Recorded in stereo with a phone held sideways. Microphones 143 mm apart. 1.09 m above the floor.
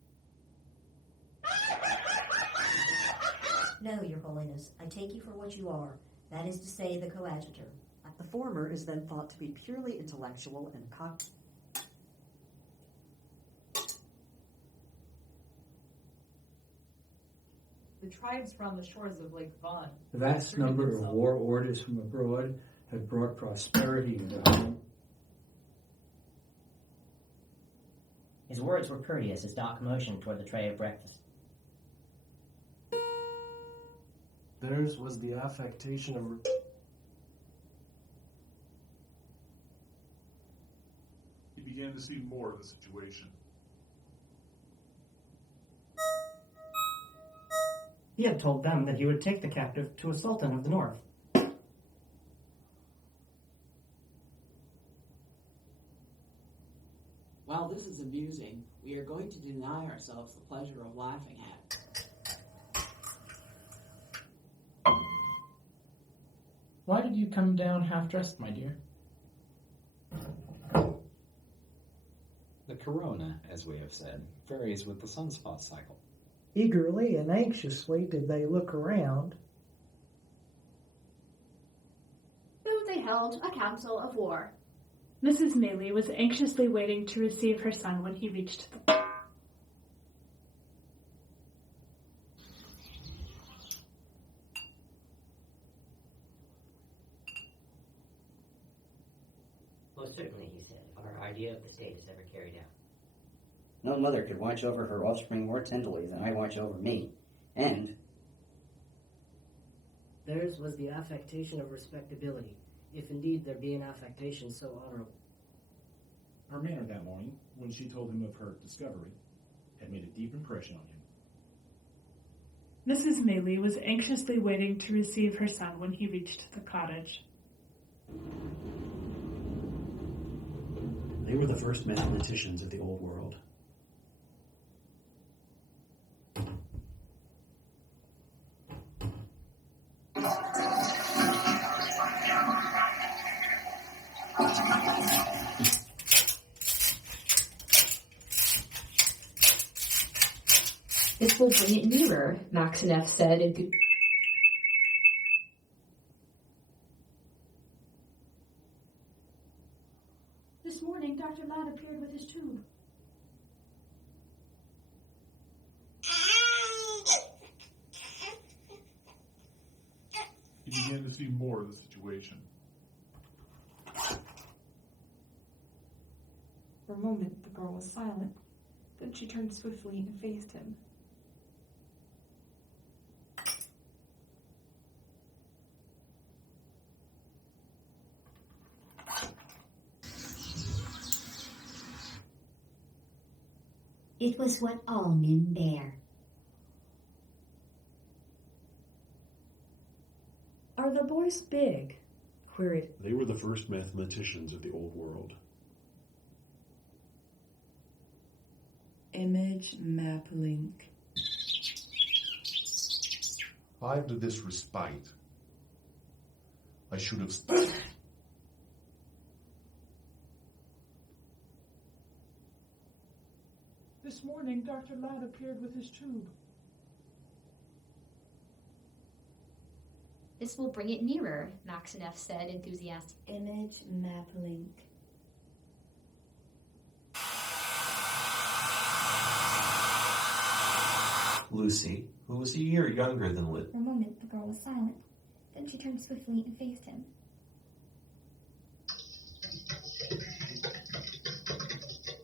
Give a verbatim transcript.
No, Your Holiness, I take you for what you are, that is to say, the coadjutor. The former is then thought to be purely intellectual and cognitive. The tribes from the shores of Lake Van. The vast number of war orders from abroad have brought prosperity into home. His words were courteous as Doc motioned toward the tray of breakfast. Theirs was the affectation of... He began to see more of the situation. He had told them that he would take the captive to a sultan of the north. While this is amusing, we are going to deny ourselves the pleasure of laughing at it. Why did you come down half-dressed, my dear? The corona, as we have said, varies with the sunspot cycle. Eagerly and anxiously did they look around. So they held a council of war. Missus Maylie was anxiously waiting to receive her son when he reached the... Most certainly, he said, if our idea of the state is ever carried out. No mother could watch over her offspring more tenderly than I watch over me. And... theirs was the affectation of respectability, if indeed there be an affectation so honorable. Her manner that morning, when she told him of her discovery, had made a deep impression on him. Missus Maylie was anxiously waiting to receive her son when he reached the cottage. They were the first mathematicians of the old world. This will bring it nearer, Maxineff said. And could... This morning, Doctor Ladd appeared with his tube. He began to see more of the situation. For a moment, the girl was silent. Then she turned swiftly and faced him. It was what all men bear. Are the boys big? Queried. They were the first mathematicians of the old world. Image map link. Five to this respite. I should have... This morning, Doctor Ladd appeared with his tube. This will bring it nearer, Maxineff said, enthusiastic. Image map link. Lucy, who was a year younger than Liz. For a moment, the girl was silent. Then she turned swiftly and faced him.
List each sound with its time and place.
1.4 s laughter: 65° left (ahead or behind), 0.8 m; by 3.7 s 25° left (ahead or behind), 1.3 m
3.8 s a woman speaking: 5° left (ahead or behind), 0.9 m
8.2 s a man speaking: 20° right (ahead or behind), 0.6 m
11.2 s a crack: 80° left, 0.8 m
18.0 s a woman speaking: 75° left (ahead or behind), 1.8 m
20.1 s a man speaking: 20° left (ahead or behind), 0.8 m
23.7 s a door slam: 30° left (ahead or behind), 0.8 m
28.5 s a man speaking: 50° left (ahead or behind), 0.9 m
32.9 s a guitar: 75° left (ahead or behind), 0.6 m
34.6 s a man speaking: 25° right (ahead or behind), 0.7 m
36.5 s a cowbell: 20° right (ahead or behind), 0.5 m
41.6 s a man speaking: 25° left (ahead or behind), 1.0 m
46.0 s a ringtone: centre (ahead or behind), 0.6 m
48.2 s a man speaking: 70° left (ahead or behind), 0.9 m
51.4 s a snare drum: 60° left (ahead or behind), 0.6 m
57.5 s a woman speaking: 40° right (ahead or behind), 0.8 m
61.7 s a pop: 70° left (ahead or behind), 1.9 m
64.8 s a piano: 55° left (ahead or behind), 1.2 m
66.9 s a man speaking: 40° left (ahead or behind), 0.8 m
70.1 s a doorbell: 10° left (ahead or behind), 1.2 m
72.7 s a man speaking: 45° left (ahead or behind), 0.9 m
76.5 s a man speaking: 5° right (ahead or behind), 0.6 m
82.7 s a woman speaking: 15° right (ahead or behind), 0.9 m
85.2 s a woman speaking: 5° left (ahead or behind), 0.8 m
88.9 s a snare drum: 40° left (ahead or behind), 0.7 m
92.4 s a bird: 40° left (ahead or behind), 1.2 m
94.5 s a clink: centre (ahead or behind), 0.8 m
100.0 s a man speaking: 35° left (ahead or behind), 1.7 m
103.8 s a man speaking: 55° left (ahead or behind), 0.9 m
110.3 s a man speaking: 70° left (ahead or behind), 1.4 m
116.5 s a man speaking: 75° left (ahead or behind), 1.4 m
122.9 s a woman speaking: 65° left (ahead or behind), 0.7 m
128.1 s a sliding door: 45° left (ahead or behind), 0.8 m
131.2 s a man speaking: 70° left (ahead or behind), 0.9 m
136.3 s a cupboard door: 70° right (ahead or behind), 0.8 m
140.2 s a toilet flushing: 25° right (ahead or behind), 0.7 m
145.1 s a camera shutter: 75° left (ahead or behind), 1.7 m
151.2 s a woman speaking: 65° left (ahead or behind), 1.4 m
153.7 s an alarm: 40° left (ahead or behind), 0.6 m
160.6 s a woman speaking: 30° left (ahead or behind), 1.5 m
166.0 s a baby crying: 50° left (ahead or behind), 1.0 m
170.7 s a man speaking: 55° left (ahead or behind), 1.6 m
173.1 s a zipper: 75° left (ahead or behind), 1.5 m
176.9 s a woman speaking: 50° left (ahead or behind), 1.2 m
183.4 s crushing: 60° left (ahead or behind), 0.6 m
188.3 s a zipper: 10° right (ahead or behind), 1.1 m
190.0 s a bird: centre (ahead or behind), 0.7 m
194.2 s a woman speaking: 55° left (ahead or behind), 1.2 m
200.8 s a woman speaking: 60° left (ahead or behind), 0.5 m
203.0 s a man speaking: 60° left (ahead or behind), 0.5 m
209.1 s a woman speaking: 65° left (ahead or behind), 0.7 m
211.2 s a bird: centre (ahead or behind), 1.4 m
213.8 s a man speaking: 5° right (ahead or behind), 0.8 m
217.5 s a sneeze: 15° right (ahead or behind), 0.9 m
224.0 s a woman speaking: 25° left (ahead or behind), 1.1 m
230.4 s a woman speaking: 5° left (ahead or behind), 0.8 m
233.3 s a woman speaking: 45° left (ahead or behind), 1.5 m
237.1 s a hair dryer: centre (ahead or behind), 0.7 m
241.5 s a man speaking: 75° left (ahead or behind), 1.2 m
243.7 s a woman speaking: 70° right (ahead or behind), 1.1 m
248.9 s typing on a keyboard: 70° left (ahead or behind), 1.9 m